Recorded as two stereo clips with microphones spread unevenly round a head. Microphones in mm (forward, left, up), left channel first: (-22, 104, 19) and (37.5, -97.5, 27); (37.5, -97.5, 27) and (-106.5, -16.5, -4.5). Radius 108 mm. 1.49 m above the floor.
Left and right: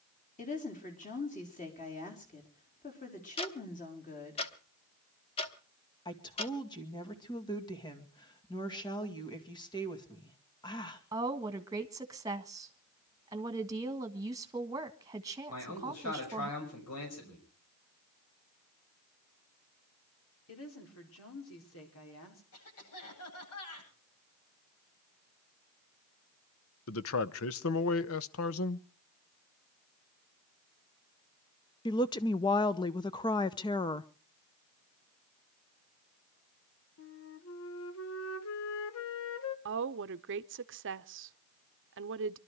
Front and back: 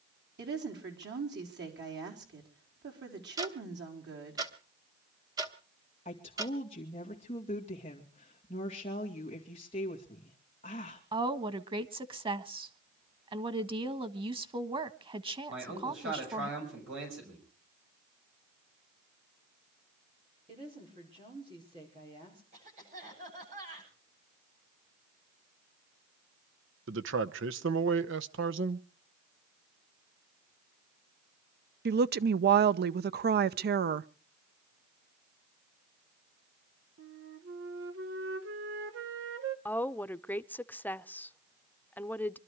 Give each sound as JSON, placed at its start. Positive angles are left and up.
{"t": 0.4, "sound": "a woman speaking", "azimuth_deg": 165, "distance_m": 4.0}
{"t": 3.4, "sound": "ticking", "azimuth_deg": 80, "distance_m": 1.0}
{"t": 6.0, "sound": "a woman speaking", "azimuth_deg": 35, "distance_m": 2.5}
{"t": 11.1, "sound": "a woman speaking", "azimuth_deg": -150, "distance_m": 1.5}
{"t": 15.5, "sound": "a man speaking", "azimuth_deg": 125, "distance_m": 6.0}
{"t": 20.5, "sound": "a woman speaking", "azimuth_deg": 85, "distance_m": 5.0}
{"t": 22.5, "sound": "a cough", "azimuth_deg": 90, "distance_m": 9.5}
{"t": 26.9, "sound": "a man speaking", "azimuth_deg": 130, "distance_m": 0.7}
{"t": 31.9, "sound": "a woman speaking", "azimuth_deg": 175, "distance_m": 0.6}
{"t": 37.0, "sound": "a flute", "azimuth_deg": 130, "distance_m": 1.0}
{"t": 39.6, "sound": "a woman speaking", "azimuth_deg": -110, "distance_m": 0.7}